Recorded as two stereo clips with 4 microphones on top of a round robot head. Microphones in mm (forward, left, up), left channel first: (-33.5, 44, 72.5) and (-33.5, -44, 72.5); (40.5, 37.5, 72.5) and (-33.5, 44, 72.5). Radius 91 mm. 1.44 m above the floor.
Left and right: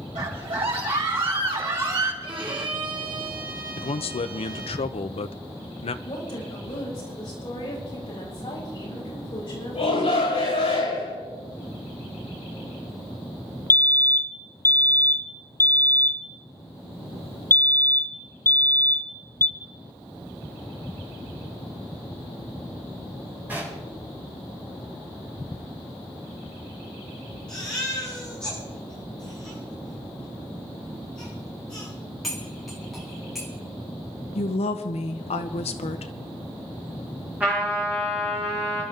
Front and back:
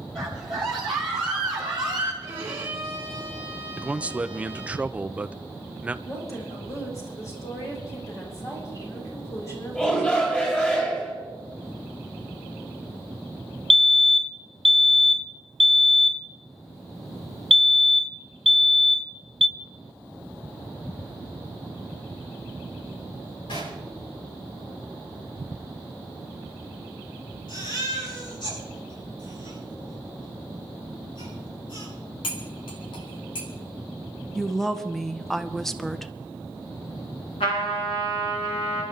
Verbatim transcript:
It once led me into trouble, but now... Milton alludes to the story of Cupid and Psyche in the conclusion of... You love me, I whispered.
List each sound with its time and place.
0.1 s a scream: 85° right, 4 m; by 2.1 s 105° right, 4.5 m
2.2 s a violin: 125° right, 2.5 m
3.8 s a man speaking: 100° left, 0.7 m
6.0 s a woman speaking: 40° left, 6 m
9.8 s a shout: 65° left, 8.5 m
13.7 s a fire alarm: 80° left, 1.0 m
23.5 s knocking: 15° right, 6.5 m
27.5 s a baby crying: 10° left, 8.5 m
32.2 s cutlery clinking: straight ahead, 1.5 m
34.4 s a woman speaking: 80° left, 1.1 m
37.4 s a trumpet: 10° right, 3.5 m